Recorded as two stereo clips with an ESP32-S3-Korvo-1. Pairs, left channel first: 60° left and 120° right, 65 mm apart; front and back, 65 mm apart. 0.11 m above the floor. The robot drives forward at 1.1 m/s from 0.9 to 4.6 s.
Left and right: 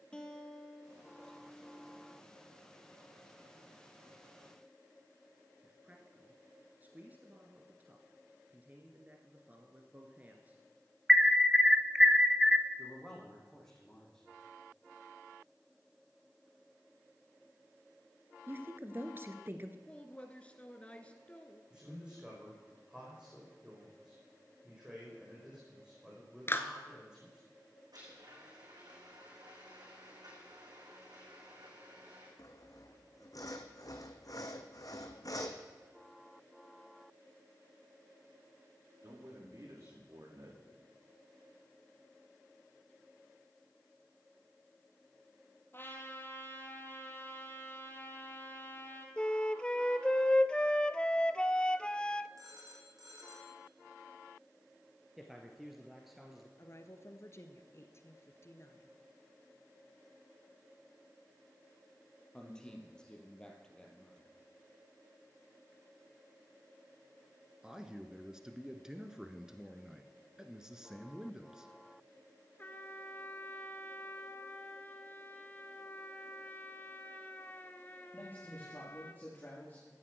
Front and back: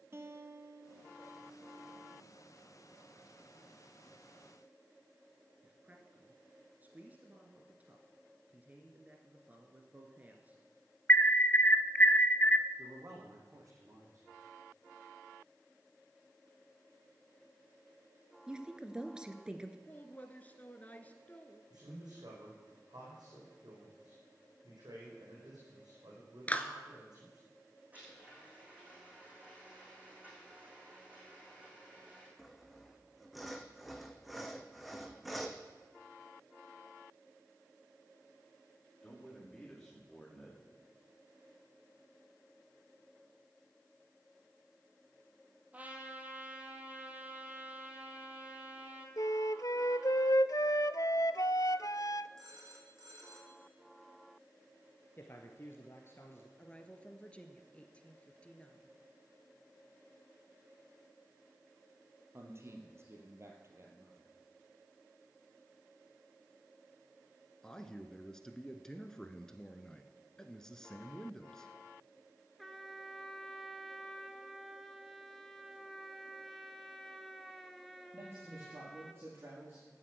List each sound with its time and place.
0.1 s a guitar: 135° left, 1.8 m; by 2.6 s 160° left, 3 m
5.6 s a man speaking: 150° right, 1.8 m
11.1 s an alarm: 40° right, 1.3 m
12.8 s a man speaking: 145° left, 5.5 m
18.5 s a woman speaking: 110° right, 1.4 m
19.9 s a woman speaking: 20° left, 1.2 m
21.7 s a man speaking: 160° left, 6 m
26.5 s a clap: 50° left, 1.3 m
27.9 s a blender: 110° right, 8 m
32.4 s sawing: 90° left, 1.7 m
39.0 s a man speaking: 85° right, 7.5 m
45.7 s a trumpet: 115° left, 2 m
49.2 s a flute: 15° right, 0.5 m
52.4 s a phone ringing: 150° right, 4 m
55.2 s a man speaking: 35° right, 1.7 m
56.6 s a woman speaking: 65° left, 1.4 m
62.3 s a man speaking: 135° left, 3 m
67.6 s a man speaking: 60° right, 1.2 m
72.6 s a trumpet: 90° left, 1.0 m
78.1 s a man speaking: 125° left, 6.5 m